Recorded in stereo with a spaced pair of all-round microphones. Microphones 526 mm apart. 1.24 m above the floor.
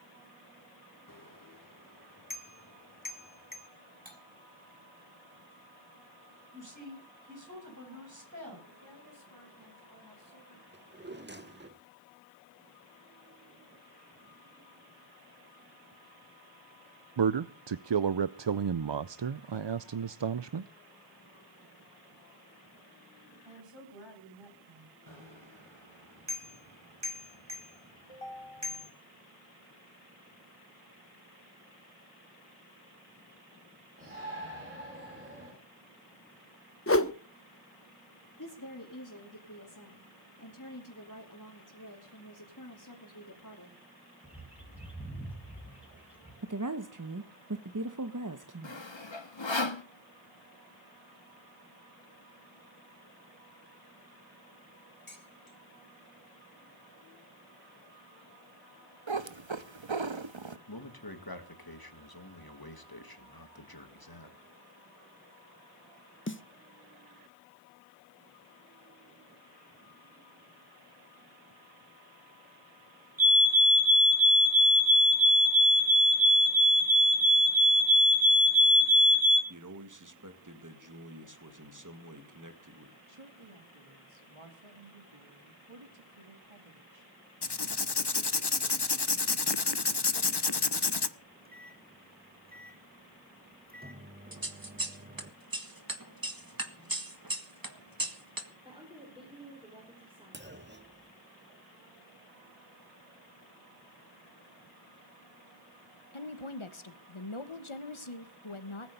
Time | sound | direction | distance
1.1 | a bicycle bell | 35° left (ahead or behind) | 2.5 m
4.0 | cutlery clinking | 55° right (ahead or behind) | 5 m
6.5 | a woman speaking | 35° right (ahead or behind) | 7.5 m
8.7 | a woman speaking | 40° right (ahead or behind) | 8.5 m
10.7 | a drawer | 20° right (ahead or behind) | 1.2 m
17.2 | a man speaking | 55° right (ahead or behind) | 0.5 m
23.4 | a woman speaking | 55° right (ahead or behind) | 10 m
25.1 | a bicycle bell | 55° right (ahead or behind) | 6 m
28.1 | a ringtone | 75° left (ahead or behind) | 2 m
34.0 | a shout | 25° right (ahead or behind) | 8.5 m
36.9 | a whoosh | 25° left (ahead or behind) | 0.8 m
38.4 | a woman speaking | 35° left (ahead or behind) | 3 m
44.2 | a bird | 5° right (ahead or behind) | 4.5 m
46.4 | a woman speaking | 35° right (ahead or behind) | 0.9 m
48.6 | sawing | 55° left (ahead or behind) | 1.2 m
55.1 | dishes clattering | 65° left (ahead or behind) | 3.5 m
59.1 | a cat meowing | 60° right (ahead or behind) | 1.0 m
60.7 | a man speaking | 40° left (ahead or behind) | 2 m
66.3 | a snare drum | 20° left (ahead or behind) | 0.8 m
73.2 | a fire alarm | 40° right (ahead or behind) | 5 m
79.5 | a man speaking | 35° right (ahead or behind) | 2 m
83.1 | a woman speaking | 75° right (ahead or behind) | 3 m
87.4 | writing | 50° left (ahead or behind) | 0.9 m
91.2 | a microwave | 15° right (ahead or behind) | 1.2 m
94.3 | scissors | 40° right (ahead or behind) | 1.8 m
98.7 | a woman speaking | 10° right (ahead or behind) | 4.5 m
100.3 | a clunk | 20° right (ahead or behind) | 1.7 m
106.1 | a woman speaking | 65° left (ahead or behind) | 1.3 m